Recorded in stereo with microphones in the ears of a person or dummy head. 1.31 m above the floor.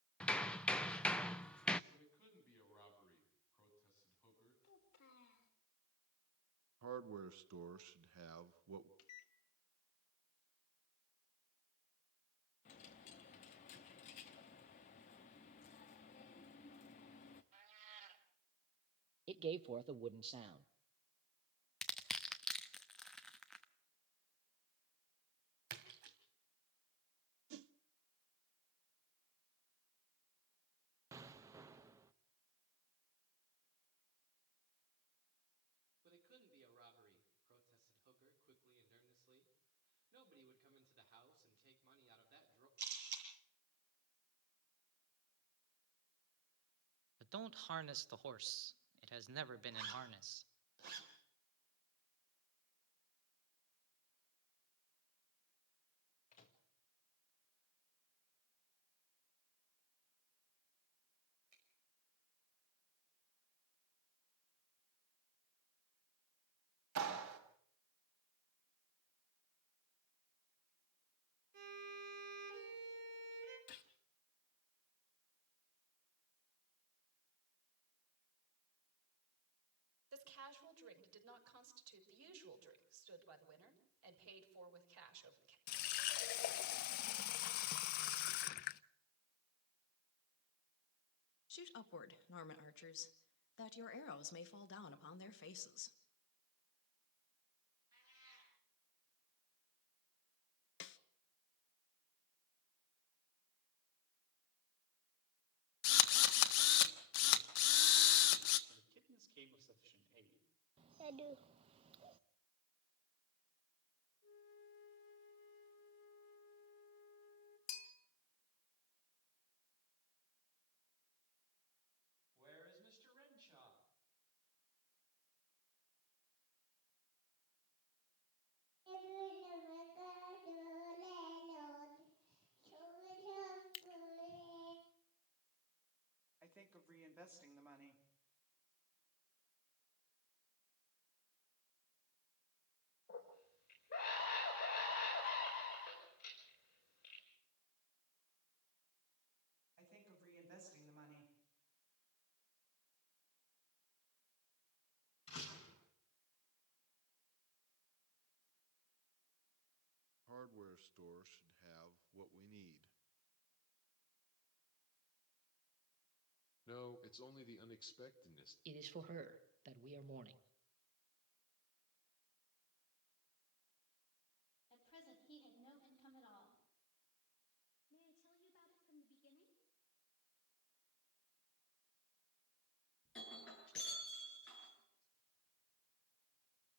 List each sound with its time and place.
0.2 s hammering: 5° left (ahead or behind), 0.6 m
1.9 s a man speaking: 15° left (ahead or behind), 8 m
4.6 s a child speaking: 60° left (ahead or behind), 3.5 m
6.8 s a man speaking: 85° right, 1.1 m
9.0 s a microwave: 80° left, 1.4 m
12.7 s a dropped coin: 25° left (ahead or behind), 0.8 m
17.5 s a cat meowing: 40° right (ahead or behind), 2.5 m
19.3 s a man speaking: 30° right (ahead or behind), 0.6 m
21.8 s crushing: 5° left (ahead or behind), 1.0 m
25.7 s a splash: 50° right (ahead or behind), 2 m
27.5 s a whoosh: 65° right (ahead or behind), 0.6 m
31.1 s an explosion: 20° right (ahead or behind), 0.8 m
36.0 s a man speaking: 50° right (ahead or behind), 3 m
42.8 s a camera shutter: 60° right (ahead or behind), 7 m
47.2 s a man speaking: 75° right (ahead or behind), 1.0 m
49.7 s a zipper: 50° right (ahead or behind), 4 m
56.3 s a microwave: 40° left (ahead or behind), 1.9 m
61.5 s a finger snap: 45° right (ahead or behind), 5.5 m
67.0 s a clap: 85° right, 5.5 m
71.5 s a violin: 55° right (ahead or behind), 5 m
73.7 s a gunshot: 45° left (ahead or behind), 1.7 m
80.1 s a woman speaking: 80° right, 5.5 m
85.7 s a running tap: 50° left (ahead or behind), 0.5 m
91.5 s a woman speaking: 65° left (ahead or behind), 1.7 m
97.9 s a cat meowing: 15° right (ahead or behind), 8.5 m
100.8 s a snare drum: 60° left (ahead or behind), 0.8 m
105.8 s a drill: 70° left (ahead or behind), 1.5 m
108.7 s a man speaking: 60° right (ahead or behind), 4.5 m
110.8 s a child speaking: 30° right (ahead or behind), 0.8 m
114.2 s a flute: 65° left (ahead or behind), 2.5 m
117.7 s a bell: 40° left (ahead or behind), 2 m
122.3 s a man speaking: 20° right (ahead or behind), 9 m
128.9 s singing: 25° right (ahead or behind), 9 m
133.7 s scissors: 30° left (ahead or behind), 1.5 m
136.4 s a woman speaking: 5° right (ahead or behind), 3.5 m
143.1 s a scream: 50° left (ahead or behind), 4.5 m
149.8 s a woman speaking: 55° right (ahead or behind), 9 m
155.3 s a door slam: 30° left (ahead or behind), 7.5 m
160.3 s a man speaking: 65° right (ahead or behind), 0.9 m
166.7 s a man speaking: 30° left (ahead or behind), 1.4 m
168.7 s a man speaking: 40° right (ahead or behind), 1.6 m
174.7 s a woman speaking: 25° left (ahead or behind), 9 m
177.9 s a woman speaking: 55° left (ahead or behind), 3.5 m
183.1 s breaking glass: 5° left (ahead or behind), 9 m